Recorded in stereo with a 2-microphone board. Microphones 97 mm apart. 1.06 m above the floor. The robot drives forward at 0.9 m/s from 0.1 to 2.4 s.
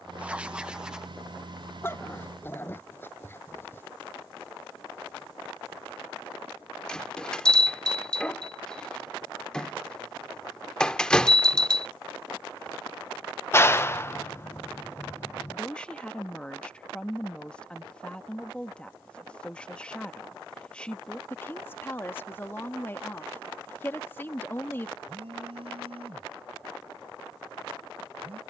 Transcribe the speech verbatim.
Though she had emerged from the most unfathomable depths of social shadow, she bore The king's palace was a long way off, yet it seemed only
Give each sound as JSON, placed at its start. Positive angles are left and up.
{"t": 0.2, "sound": "writing", "side_deg": -15}
{"t": 1.8, "sound": "a dog barking", "side_deg": 25}
{"t": 6.9, "sound": "a bell", "side_deg": 10}
{"t": 13.5, "sound": "a clap", "side_deg": 25}
{"t": 15.5, "sound": "a woman speaking", "side_deg": 10}
{"t": 21.3, "sound": "a woman speaking", "side_deg": 25}
{"t": 25.1, "sound": "a phone buzzing", "side_deg": -75}